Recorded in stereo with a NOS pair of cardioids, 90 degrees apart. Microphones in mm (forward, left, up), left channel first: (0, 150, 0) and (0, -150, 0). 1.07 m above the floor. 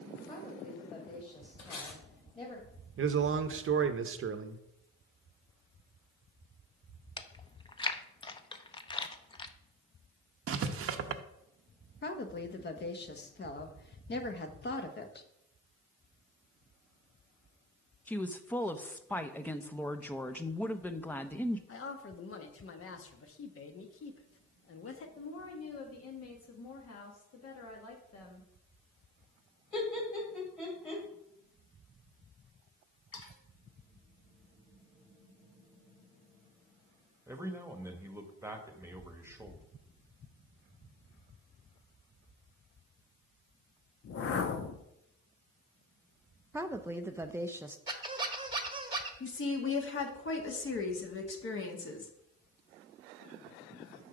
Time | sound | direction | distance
0.3 | a woman speaking | 20° left | 2.5 m
1.6 | cutlery clinking | 65° left | 2.5 m
3.0 | a man speaking | 45° right | 0.9 m
7.2 | chewing | 15° left | 0.7 m
10.5 | writing | 50° right | 0.8 m
12.0 | a woman speaking | 35° left | 1.3 m
18.1 | a woman speaking | 5° left | 0.7 m
21.7 | a man speaking | 45° left | 1.3 m
25.2 | a woman speaking | 60° left | 2 m
29.7 | laughter | 15° left | 2.5 m
33.1 | a splash | 50° left | 2.5 m
37.3 | a man speaking | 10° right | 1.3 m
44.0 | a whoosh | 50° left | 0.9 m
46.5 | a woman speaking | 10° right | 0.6 m
47.9 | a squeak | 15° right | 1.2 m
49.2 | a woman speaking | 45° left | 1.7 m